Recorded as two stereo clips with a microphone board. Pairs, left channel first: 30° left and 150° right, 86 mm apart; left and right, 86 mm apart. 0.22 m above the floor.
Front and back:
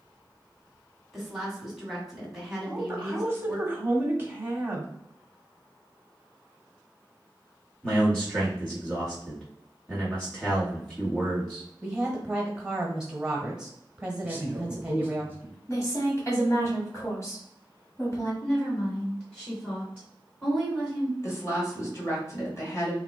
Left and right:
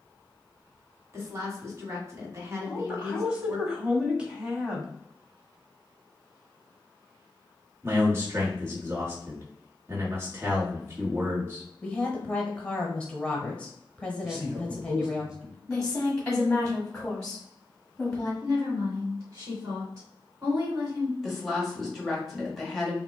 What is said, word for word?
This last was directed at the head of the amazing... How was her home in a cab? My own strength is exhausted, and I must tell in a few words. We had the private car of Mister Roberts, president of Pennsylvania Rail. They sank as a matter of course. Ropalette, never mind, she thought. Only let him... This last was directed at the head of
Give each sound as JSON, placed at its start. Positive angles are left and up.
{"t": 1.1, "sound": "a woman speaking", "azimuth_deg": -60, "distance_m": 1.6}
{"t": 2.7, "sound": "a woman speaking", "azimuth_deg": -150, "distance_m": 1.0}
{"t": 7.8, "sound": "a man speaking", "azimuth_deg": -45, "distance_m": 1.3}
{"t": 11.8, "sound": "a woman speaking", "azimuth_deg": 145, "distance_m": 1.0}
{"t": 14.2, "sound": "a man speaking", "azimuth_deg": -150, "distance_m": 1.2}
{"t": 15.7, "sound": "a woman speaking", "azimuth_deg": 25, "distance_m": 1.4}
{"t": 18.4, "sound": "a woman speaking", "azimuth_deg": -35, "distance_m": 1.8}
{"t": 21.2, "sound": "a woman speaking", "azimuth_deg": 5, "distance_m": 1.5}